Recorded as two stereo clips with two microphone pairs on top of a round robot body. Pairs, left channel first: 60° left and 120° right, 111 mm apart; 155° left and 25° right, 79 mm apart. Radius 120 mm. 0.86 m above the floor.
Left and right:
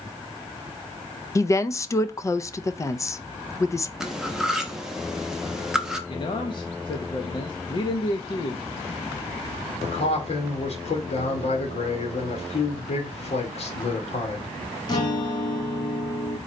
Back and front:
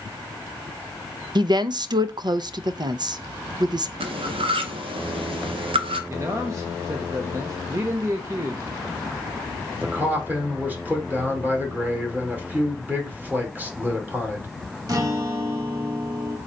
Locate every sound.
1.4 s a woman speaking: 5° right, 0.6 m
4.0 s cutlery clinking: 30° right, 0.5 m
6.1 s a man speaking: 25° left, 0.8 m
9.8 s a man speaking: 40° left, 2 m
14.9 s a guitar: 10° left, 1.7 m